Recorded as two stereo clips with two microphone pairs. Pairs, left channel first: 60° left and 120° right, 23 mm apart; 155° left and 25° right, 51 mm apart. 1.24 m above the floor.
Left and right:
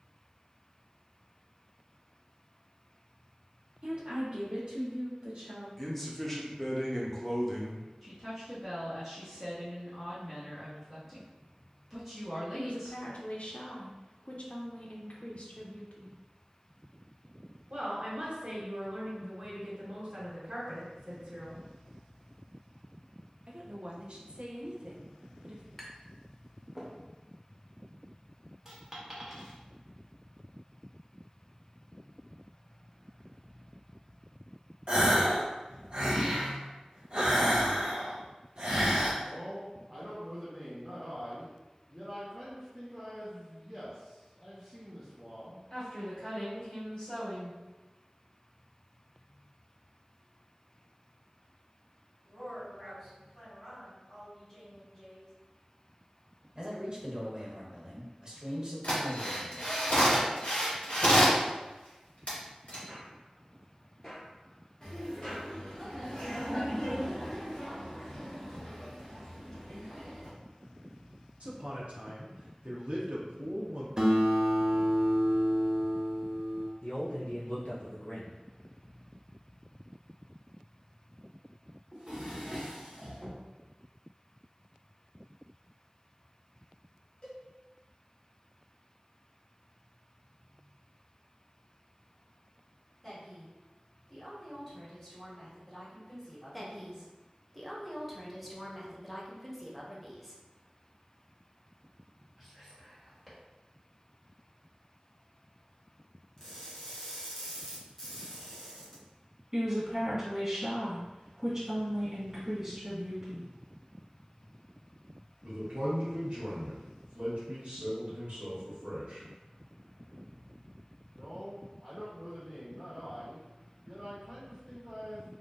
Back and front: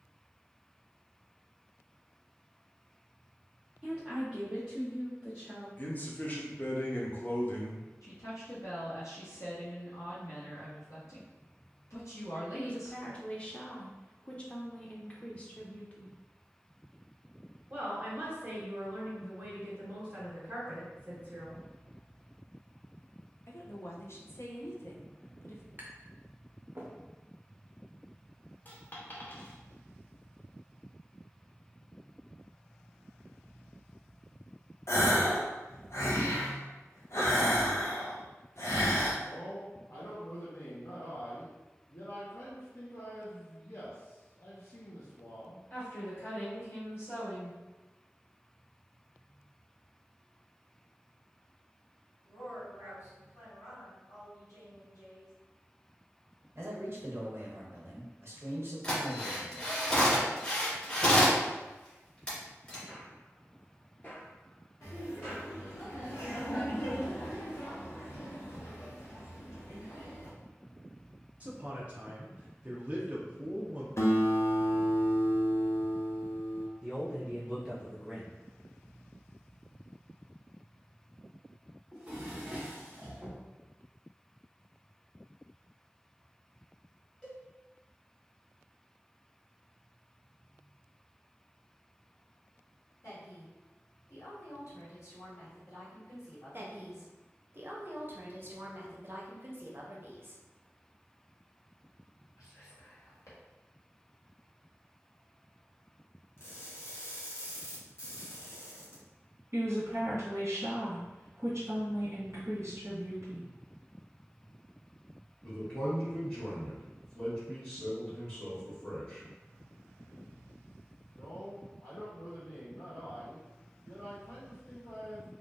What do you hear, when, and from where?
3.8 s a woman speaking: 95° right, 0.7 m
5.8 s a man speaking: 130° left, 0.6 m
8.0 s a woman speaking: 165° left, 1.1 m
12.5 s a woman speaking: 90° left, 0.5 m
17.7 s a woman speaking: 85° right, 1.2 m
23.5 s a woman speaking: 170° right, 0.6 m
25.8 s tapping: 20° right, 0.6 m
28.6 s a dropped coin: straight behind, 0.6 m
34.9 s a gasp: 170° right, 0.7 m
39.2 s a man speaking: 160° left, 0.7 m
45.7 s a woman speaking: 115° left, 1.8 m
52.2 s a woman speaking: 145° left, 2.0 m
56.5 s a man speaking: 65° right, 0.9 m
58.8 s a drill: 90° left, 1.6 m
62.9 s footsteps: 175° right, 1.3 m; by 65.5 s 115° left, 1.9 m
64.8 s laughter: 130° left, 1.4 m
71.4 s a man speaking: 85° right, 0.5 m
74.0 s a guitar: straight behind, 0.6 m
76.8 s a man speaking: 55° left, 0.6 m
81.9 s a drawer: 80° right, 1.2 m
87.2 s a cowbell: 100° left, 1.4 m
93.0 s a woman speaking: 145° left, 1.9 m
96.5 s a woman speaking: 30° right, 0.7 m
102.4 s whispering: 160° left, 1.5 m
106.4 s crushing: 135° left, 1.1 m
109.5 s a woman speaking: 55° right, 1.3 m
115.4 s a man speaking: 130° right, 1.4 m
121.1 s a man speaking: 160° left, 1.4 m